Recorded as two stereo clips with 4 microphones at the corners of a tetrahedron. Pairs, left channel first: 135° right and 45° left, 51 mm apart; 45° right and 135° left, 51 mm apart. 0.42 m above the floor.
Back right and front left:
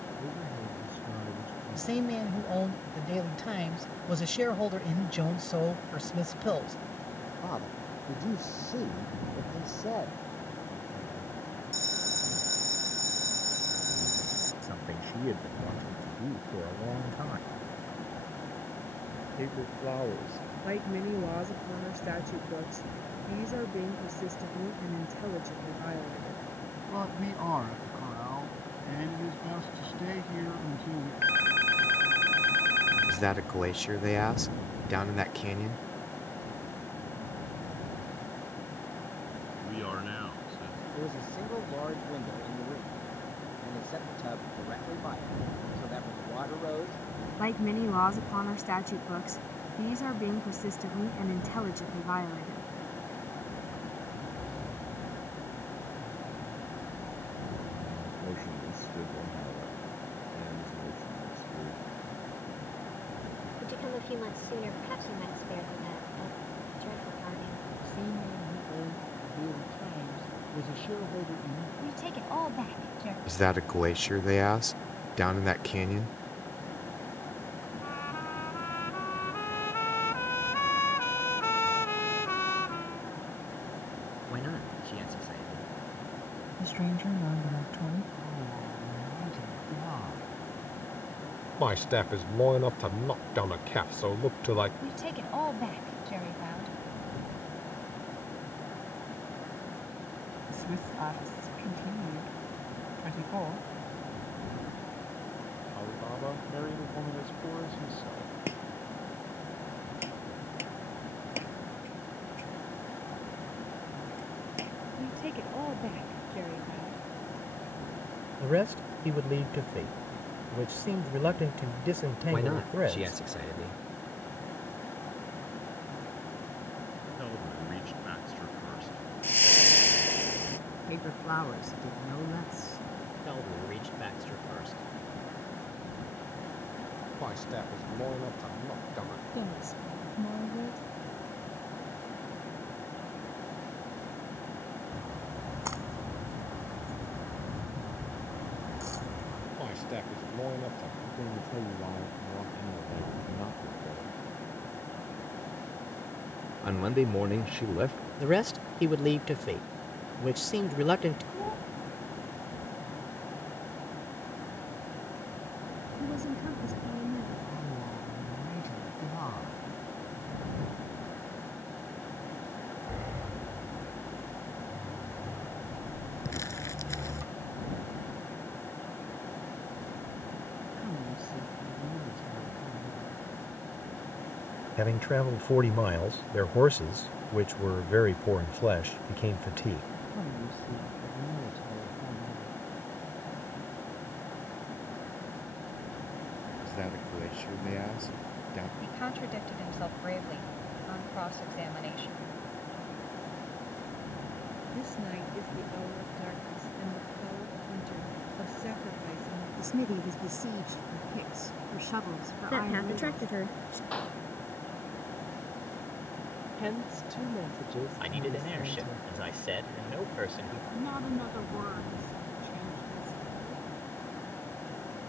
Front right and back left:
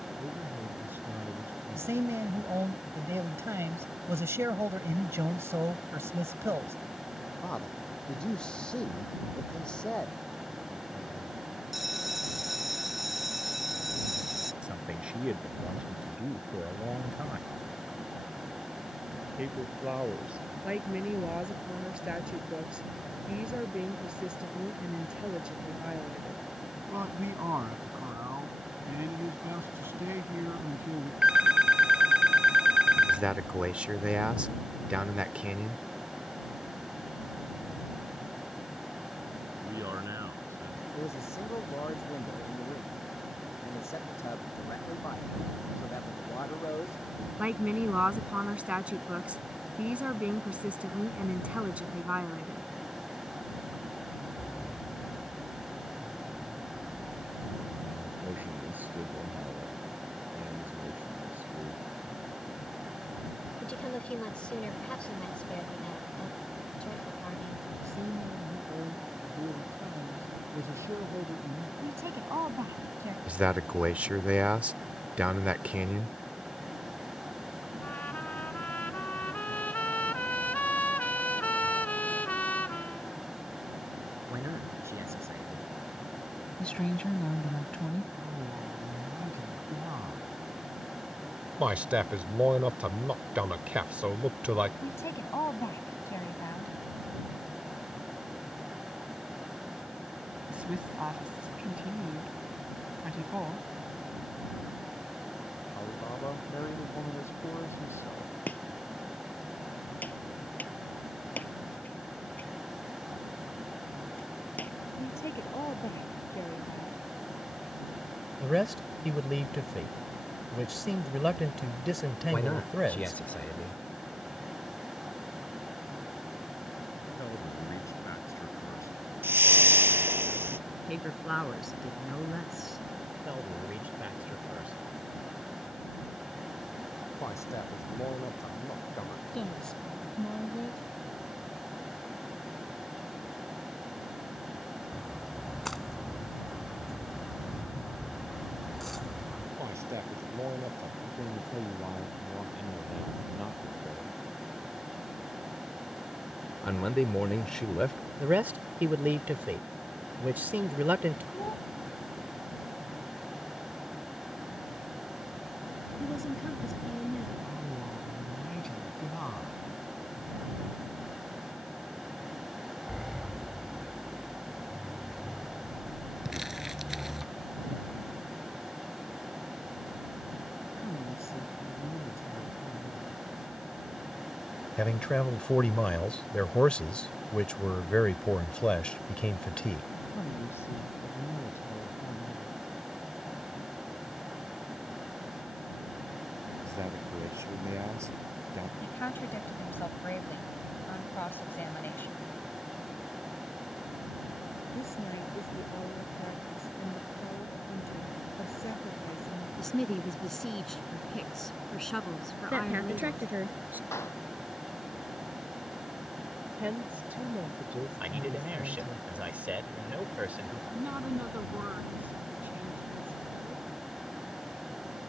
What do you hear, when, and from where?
0.2 s a man speaking: 90° left
1.8 s a man speaking: 145° left
7.4 s a man speaking: 120° right
11.7 s a bell: 50° left
14.6 s a man speaking: 65° left
19.1 s a woman speaking: 160° right
20.6 s a woman speaking: 65° left
26.9 s a man speaking: 100° left
31.2 s a phone ringing: 65° left
33.1 s a man speaking: 115° left
39.6 s a man speaking: 115° left
40.9 s a man speaking: 75° right
47.4 s a woman speaking: 160° right
54.4 s a sliding door: 45° right
58.2 s a man speaking: 170° right
63.6 s a woman speaking: 105° right
67.8 s a man speaking: 160° left
71.8 s a woman speaking: 145° left
73.3 s a man speaking: 140° left
77.8 s a trumpet: 105° right
84.3 s a man speaking: 160° left
86.6 s a woman speaking: 110° right
88.1 s a man speaking: 120° left
91.6 s a man speaking: 175° right
94.8 s a woman speaking: 55° right
100.5 s a woman speaking: 70° left
105.8 s a man speaking: 75° right
108.5 s chopping: 10° left
115.0 s a woman speaking: 15° right
118.4 s a man speaking: 45° left
122.3 s a man speaking: 15° right
127.2 s a man speaking: 45° right
129.2 s a whoosh: 175° left
130.7 s a woman speaking: 140° right
133.2 s a man speaking: 135° left
137.2 s a man speaking: 60° right
139.3 s a woman speaking: 120° right
144.9 s a splash: 40° left
149.6 s a man speaking: 115° left
151.0 s a man speaking: 140° right
156.6 s a man speaking: 15° left
158.2 s a man speaking: 130° left
161.3 s a child speaking: 65° right
166.0 s a woman speaking: 45° left
167.4 s a man speaking: 125° right
172.9 s a sliding door: 50° left
176.2 s crumpling: 145° right
180.6 s a woman speaking: 25° right
184.8 s a man speaking: 110° right
189.9 s a woman speaking: 80° right
196.6 s a man speaking: 155° left
198.8 s a woman speaking: 85° right
204.7 s a woman speaking: 30° right
209.6 s a woman speaking: 35° left
212.5 s a woman speaking: 175° right
213.9 s a clap: 70° right
216.6 s a woman speaking: 110° left
218.0 s a man speaking: 90° left
220.7 s a woman speaking: 85° left